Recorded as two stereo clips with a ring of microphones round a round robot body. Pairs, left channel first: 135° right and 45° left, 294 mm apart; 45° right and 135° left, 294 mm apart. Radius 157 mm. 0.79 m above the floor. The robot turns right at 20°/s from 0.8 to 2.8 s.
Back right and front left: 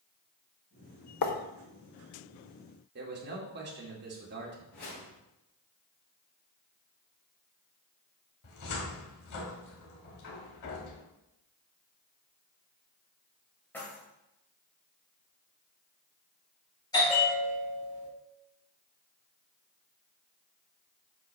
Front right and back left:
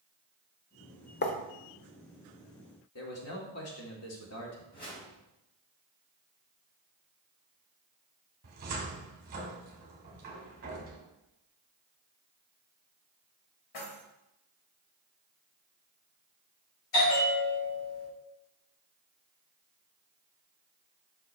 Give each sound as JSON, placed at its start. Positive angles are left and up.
{"t": 1.2, "sound": "writing", "azimuth_deg": -100, "distance_m": 0.9}
{"t": 3.0, "sound": "a man speaking", "azimuth_deg": -10, "distance_m": 2.5}
{"t": 4.7, "sound": "a whoosh", "azimuth_deg": -110, "distance_m": 4.0}
{"t": 8.4, "sound": "a cupboard door", "azimuth_deg": -165, "distance_m": 2.5}
{"t": 13.7, "sound": "keys jangling", "azimuth_deg": -50, "distance_m": 2.5}
{"t": 16.9, "sound": "a bell", "azimuth_deg": -60, "distance_m": 4.0}